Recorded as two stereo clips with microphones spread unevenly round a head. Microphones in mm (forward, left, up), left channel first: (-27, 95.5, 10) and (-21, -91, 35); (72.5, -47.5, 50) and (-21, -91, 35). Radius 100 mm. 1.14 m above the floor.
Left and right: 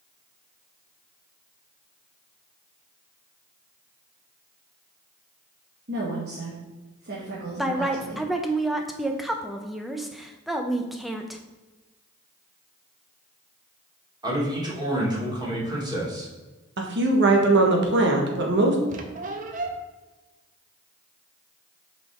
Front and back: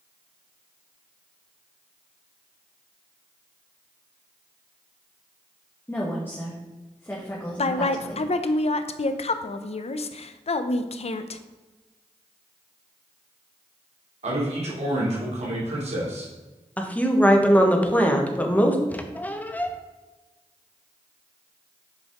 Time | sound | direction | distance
5.9 | a woman speaking | 45° right | 1.6 m
7.6 | a woman speaking | 5° left | 0.7 m
14.2 | a man speaking | 155° right | 3 m
16.8 | a woman speaking | 55° right | 1.4 m
18.9 | a squeak | 45° right | 0.6 m